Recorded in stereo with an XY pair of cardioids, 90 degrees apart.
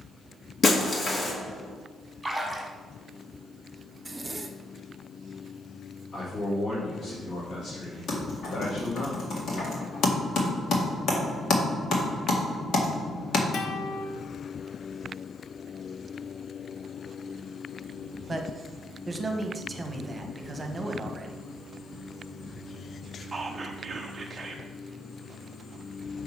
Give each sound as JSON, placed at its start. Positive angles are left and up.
{"t": 0.6, "sound": "breaking glass", "azimuth_deg": 45, "distance_m": 1.6}
{"t": 2.2, "sound": "a splash", "azimuth_deg": -10, "distance_m": 2.0}
{"t": 3.9, "sound": "a zipper", "azimuth_deg": -20, "distance_m": 0.8}
{"t": 6.1, "sound": "a man speaking", "azimuth_deg": 45, "distance_m": 2.5}
{"t": 8.1, "sound": "typing on a keyboard", "azimuth_deg": 65, "distance_m": 2.5}
{"t": 13.5, "sound": "a guitar", "azimuth_deg": 60, "distance_m": 1.0}
{"t": 18.3, "sound": "a man speaking", "azimuth_deg": -25, "distance_m": 1.1}
{"t": 23.3, "sound": "whispering", "azimuth_deg": -35, "distance_m": 0.5}